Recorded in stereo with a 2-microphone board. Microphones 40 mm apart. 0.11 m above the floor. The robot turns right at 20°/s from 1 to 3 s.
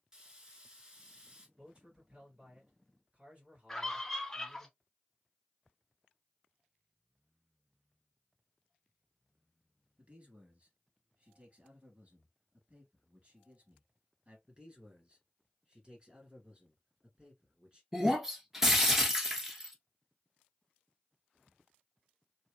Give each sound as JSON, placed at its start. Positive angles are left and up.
{"t": 0.1, "sound": "frying", "side_deg": -20, "distance_m": 0.8}
{"t": 1.6, "sound": "a man speaking", "side_deg": -20, "distance_m": 2.0}
{"t": 3.7, "sound": "a scream", "side_deg": 10, "distance_m": 1.1}
{"t": 10.0, "sound": "a man speaking", "side_deg": -35, "distance_m": 1.7}
{"t": 14.5, "sound": "a man speaking", "side_deg": -30, "distance_m": 2.0}
{"t": 17.9, "sound": "breaking glass", "side_deg": -10, "distance_m": 0.8}